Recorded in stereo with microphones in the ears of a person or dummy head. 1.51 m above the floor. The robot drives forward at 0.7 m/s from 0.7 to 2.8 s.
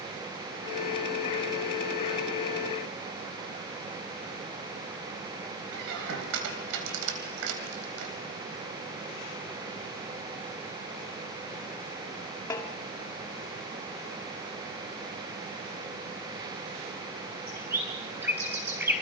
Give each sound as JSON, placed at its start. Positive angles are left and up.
{"t": 5.7, "sound": "a squeak", "side_deg": -70, "distance_m": 4.5}
{"t": 12.5, "sound": "a snare drum", "side_deg": 20, "distance_m": 2.0}
{"t": 17.5, "sound": "a bird", "side_deg": -10, "distance_m": 4.5}